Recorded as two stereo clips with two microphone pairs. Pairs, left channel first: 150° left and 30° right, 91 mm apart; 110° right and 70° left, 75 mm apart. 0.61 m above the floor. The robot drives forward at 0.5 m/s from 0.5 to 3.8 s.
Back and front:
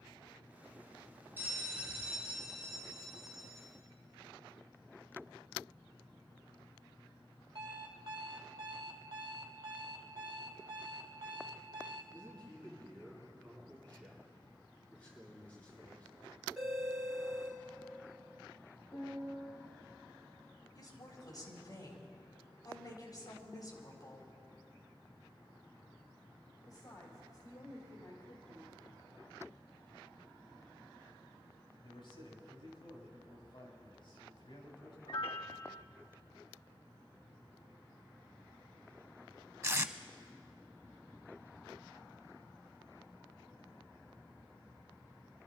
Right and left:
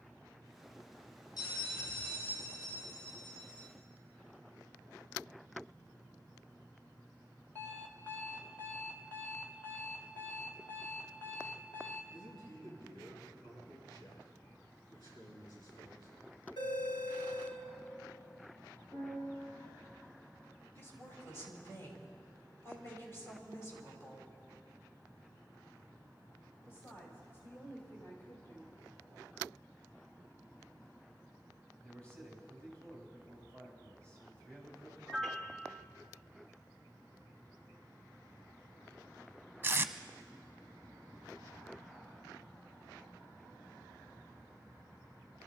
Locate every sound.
1.4 s a bell: 100° right, 2.5 m; by 3.7 s 120° right, 3 m
7.5 s an alarm clock: 50° right, 2 m
12.1 s a man speaking: 135° right, 7.5 m
16.6 s a phone ringing: 115° right, 4.5 m
18.9 s a piano: 145° right, 6.5 m
20.8 s a woman speaking: 165° right, 3.5 m
26.6 s a woman speaking: 170° right, 2.5 m
31.8 s a man speaking: 175° left, 4.5 m
35.1 s a piano: 165° left, 0.8 m
39.6 s tape being pulled: 15° left, 0.6 m